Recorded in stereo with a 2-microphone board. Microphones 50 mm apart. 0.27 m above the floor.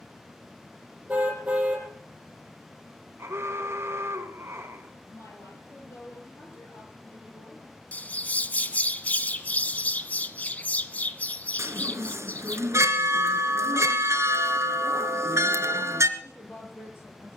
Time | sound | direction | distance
1.1 | a car horn | 30° right (ahead or behind) | 4.5 m
3.2 | an alarm | 60° right (ahead or behind) | 2 m
5.1 | a woman speaking | 75° left (ahead or behind) | 5.5 m
7.9 | a bird | 35° left (ahead or behind) | 0.9 m
11.6 | a chime | 75° right (ahead or behind) | 1.6 m
16.2 | a woman speaking | 55° left (ahead or behind) | 6 m